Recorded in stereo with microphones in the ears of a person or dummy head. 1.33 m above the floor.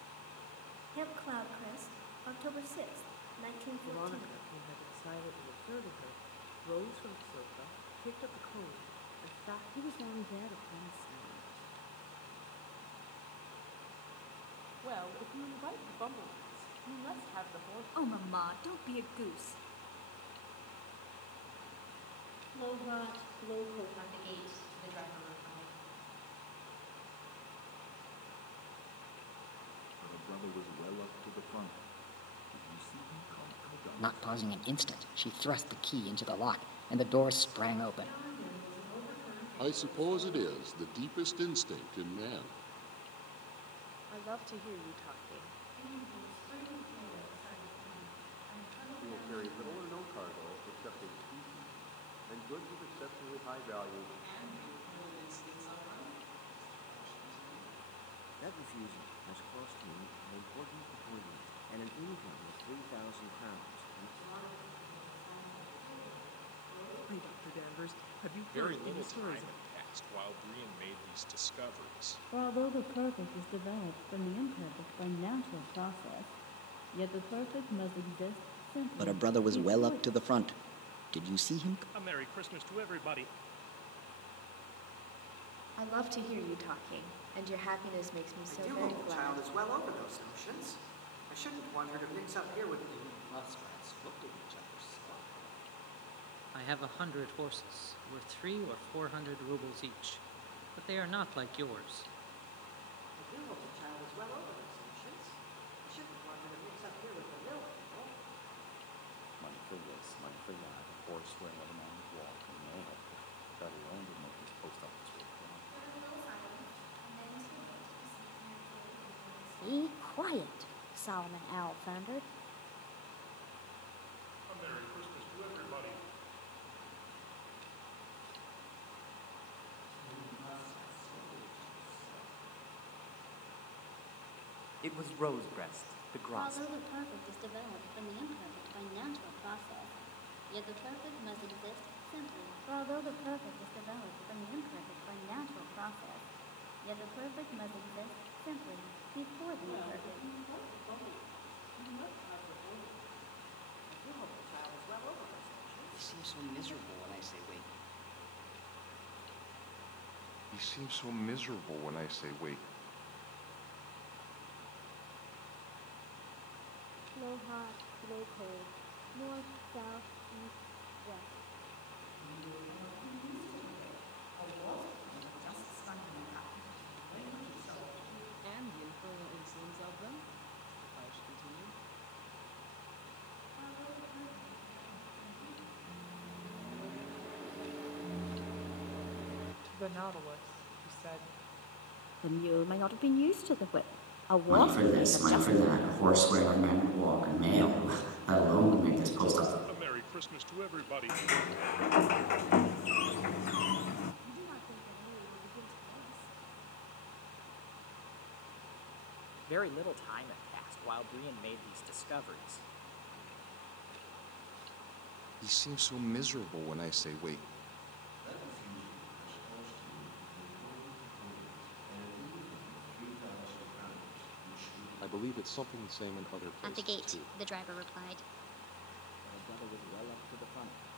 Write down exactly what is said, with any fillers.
Camp Cloudcrest, October sixth, nineteen fourteen. Veronica, who had been silently observing her, rose from the sofa, picked up the comb, and sat. He was lying dead upon the sand. Well, if you invite the bumblebees, you must have the horse. Oh, Mama, don't be a goose. Lovat, Lowcoat at the gate, the driver replied. Her brother was well up to the front. Did you see him come out? Not pausing an instant, she thrust the key into the lock, and the door sprang open. I suppose it is the deepest instinct in man. I love to hear you talking. We will carry little or no cargo except a species and goods of exceptionally high value. That refusal has cost me an important appointment and an income of three thousand crowns. Hey, Doctor Danvers, have you heard any stories? While Brian made these discoveries. For although the perfect is developed from the imperfect by natural process, yet the perfect must exist simply. But her brother was well up to the front. Did you see him? A Merry Christmas to everybody. I love to hear you talking, and your happiness makes me so very glad. The child is well over those notions. I shouldn't want her to mix up here with me. Muskrats looked at each other. I have a hundred horses, worth three or four hundred rubles each, but they are not like yours. I do hope the child is well over those notions. I shouldn't want her to mix up here with the mill people. Money for this, money for that, a horse where another man was walking, no help. That alone would make this post office worthwhile. Be quiet, Solomon Owl thundered. A Merry Christmas to everybody. It was Rosebreast, the grosser. Although the perfect is developed from the imperfect by natural process, yet the perfect must exist simply. For although the perfect is developed from the imperfect by natural process, yet the perfect must exist simply before the imperfect. He seems so miserable when I say wait. He seems so miserable when I say wait. Low hot, low cold, north, south, east, west. And the infernal insolence of them, I should continue. To the Nautilus, he said. The mule may not have been used to the whip. Money for this, money for that, a horse where a man would walk, a mail. That alone would make this post office. A Merry Christmas to everybody. You do not think that Louis will begin to notice? Very little time had passed while Brian made these discoveries. He seems so miserable when I say wait. I believe it's something the same in other places. At the gate, too. The driver replied. My brother was well up to the front.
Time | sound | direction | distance
0.9 | a woman speaking | 40° right (ahead or behind) | 2.5 m
3.9 | a woman speaking | 55° left (ahead or behind) | 1.3 m
9.8 | a woman speaking | 55° left (ahead or behind) | 0.6 m
14.8 | a woman speaking | 25° right (ahead or behind) | 2.5 m
17.9 | a woman speaking | 70° left (ahead or behind) | 1.2 m
22.5 | a woman speaking | 40° left (ahead or behind) | 3 m
24.0 | a woman speaking | 15° right (ahead or behind) | 7.5 m
30.0 | a man speaking | 85° left | 1.3 m
34.0 | a man speaking | 25° left (ahead or behind) | 0.8 m
38.0 | a woman speaking | 45° left (ahead or behind) | 5.5 m
39.6 | a man speaking | 20° right (ahead or behind) | 0.8 m
44.1 | a woman speaking | 5° right (ahead or behind) | 1.0 m
45.8 | a woman speaking | 15° right (ahead or behind) | 9.5 m
49.0 | a man speaking | 5° right (ahead or behind) | 1.9 m
54.2 | a woman speaking | 80° right | 9 m
58.4 | a man speaking | 55° left (ahead or behind) | 1.0 m
64.2 | a woman speaking | 80° left | 9.5 m
67.1 | a woman speaking | 75° left (ahead or behind) | 1.0 m
68.5 | a man speaking | 45° right (ahead or behind) | 1.2 m
72.3 | a woman speaking | 35° left (ahead or behind) | 0.8 m
79.0 | a man speaking | 35° right (ahead or behind) | 0.6 m
81.9 | a man speaking | 50° right (ahead or behind) | 0.6 m
85.8 | a woman speaking | 65° right (ahead or behind) | 1.9 m
88.5 | a man speaking | 65° right (ahead or behind) | 4 m
92.9 | a woman speaking | 30° left (ahead or behind) | 3 m
96.5 | a man speaking | 55° right (ahead or behind) | 0.5 m
103.2 | a man speaking | 35° right (ahead or behind) | 4 m
109.4 | a man speaking | 25° left (ahead or behind) | 1.4 m
115.7 | a woman speaking | 75° right (ahead or behind) | 9 m
119.6 | a woman speaking | 20° left (ahead or behind) | 0.7 m
124.5 | a man speaking | 35° right (ahead or behind) | 5 m
130.0 | a woman speaking | 20° left (ahead or behind) | 8.5 m
134.8 | a man speaking | 10° left (ahead or behind) | 1.3 m
136.3 | a woman speaking | 20° right (ahead or behind) | 3 m
142.7 | a woman speaking | 20° right (ahead or behind) | 2 m
149.7 | a woman speaking | 65° left (ahead or behind) | 3.5 m
153.9 | a man speaking | 40° left (ahead or behind) | 3.5 m
155.9 | a man speaking | centre (ahead or behind) | 3 m
160.5 | a man speaking | 5° left (ahead or behind) | 0.8 m
167.2 | a woman speaking | 30° right (ahead or behind) | 0.7 m
172.2 | a woman speaking | 65° left (ahead or behind) | 7.5 m
177.0 | a man speaking | 85° left | 8 m
178.4 | a woman speaking | 30° right (ahead or behind) | 1.1 m
183.6 | a woman speaking | 85° left | 9.5 m
185.9 | a microwave | 10° right (ahead or behind) | 1.0 m
189.6 | a woman speaking | 10° right (ahead or behind) | 1.2 m
192.2 | a woman speaking | 75° left (ahead or behind) | 0.6 m
194.5 | a man speaking | 75° right (ahead or behind) | 10 m
199.7 | a man speaking | 30° right (ahead or behind) | 0.8 m
201.1 | a sliding door | 45° left (ahead or behind) | 0.5 m
204.2 | a woman speaking | 70° right (ahead or behind) | 1.5 m
209.5 | a man speaking | 65° left (ahead or behind) | 0.6 m
215.4 | a man speaking | 10° right (ahead or behind) | 0.6 m
218.2 | a man speaking | 55° right (ahead or behind) | 9 m
225.0 | a man speaking | 20° left (ahead or behind) | 0.5 m
226.6 | a woman speaking | centre (ahead or behind) | 0.6 m
229.2 | a man speaking | 45° left (ahead or behind) | 1.4 m